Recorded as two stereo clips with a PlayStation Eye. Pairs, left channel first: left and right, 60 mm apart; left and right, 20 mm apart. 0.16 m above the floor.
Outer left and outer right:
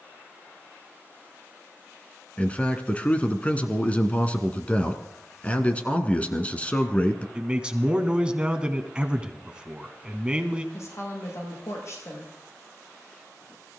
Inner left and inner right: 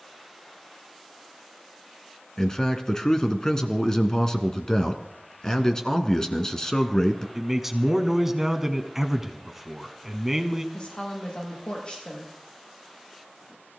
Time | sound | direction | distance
2.4 | a man speaking | 25° left (ahead or behind) | 1.6 m
7.3 | a man speaking | 15° right (ahead or behind) | 1.5 m
10.7 | a woman speaking | 55° left (ahead or behind) | 6.5 m